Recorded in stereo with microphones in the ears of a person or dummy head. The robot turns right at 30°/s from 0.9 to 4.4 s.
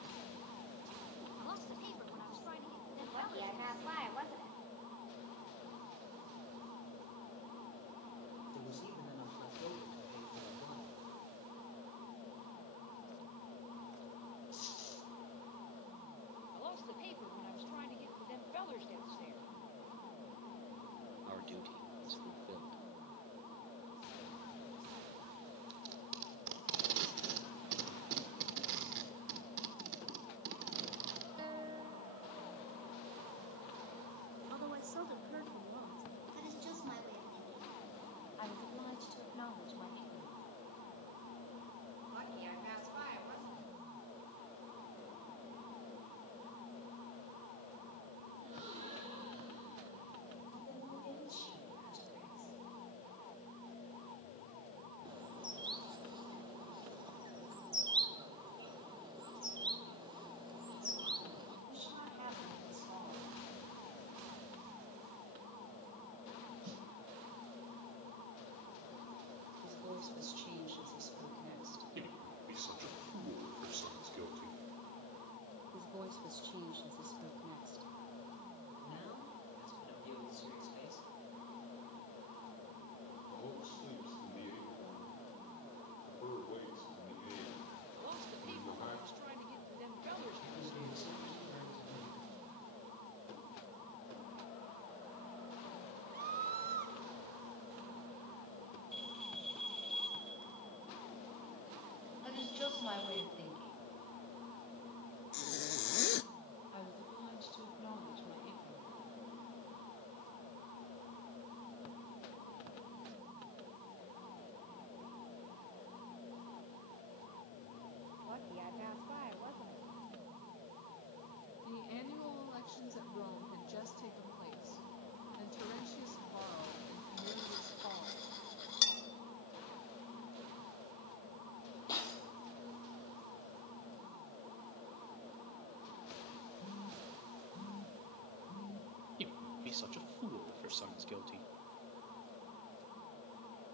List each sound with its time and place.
1.4 s a woman speaking: 75° left, 1.0 m; by 4.0 s 150° left, 1.0 m
3.1 s a woman speaking: 30° right, 4.5 m; by 4.6 s 10° left, 4.5 m
8.5 s a man speaking: 60° left (ahead or behind), 4 m
14.5 s a dropped coin: 75° left (ahead or behind), 5 m
16.5 s a woman speaking: 45° left (ahead or behind), 1.7 m
21.3 s a man speaking: 40° right (ahead or behind), 1.2 m
25.7 s tape being pulled: 55° right (ahead or behind), 1.6 m
31.4 s a guitar: 20° right (ahead or behind), 1.0 m
34.5 s a woman speaking: 65° right (ahead or behind), 1.3 m
36.3 s a woman speaking: 60° right (ahead or behind), 4.5 m
38.4 s a woman speaking: 25° left (ahead or behind), 2 m
42.1 s a woman speaking: 55° right (ahead or behind), 6 m
48.4 s a gasp: 40° right (ahead or behind), 8 m
50.5 s a woman speaking: 45° left (ahead or behind), 9 m
55.0 s a bird: 25° right (ahead or behind), 1.6 m
61.7 s a woman speaking: 40° right (ahead or behind), 9 m
66.6 s a snare drum: 65° right (ahead or behind), 4 m
69.6 s a woman speaking: 40° right (ahead or behind), 6.5 m
72.0 s a man speaking: 65° right (ahead or behind), 4.5 m
75.7 s a woman speaking: 25° right (ahead or behind), 1.7 m
78.8 s a man speaking: 70° left (ahead or behind), 6 m
83.3 s a man speaking: 35° left (ahead or behind), 4 m
88.0 s a woman speaking: 40° right (ahead or behind), 1.9 m
90.4 s a man speaking: 65° left (ahead or behind), 9.5 m
96.1 s a scream: 50° right (ahead or behind), 3 m
98.9 s a bell: 5° left (ahead or behind), 2.5 m
102.2 s a woman speaking: centre (ahead or behind), 7 m
105.3 s a zipper: 55° left (ahead or behind), 0.5 m
106.7 s a woman speaking: 35° left (ahead or behind), 2 m
118.3 s a woman speaking: 45° right (ahead or behind), 0.5 m
121.7 s a woman speaking: 70° left (ahead or behind), 1.3 m
127.2 s cutlery clinking: 70° left (ahead or behind), 3 m
131.9 s breaking glass: 25° left (ahead or behind), 3.5 m
136.6 s a phone buzzing: 85° left, 9.5 m
139.2 s a man speaking: 30° right (ahead or behind), 1.6 m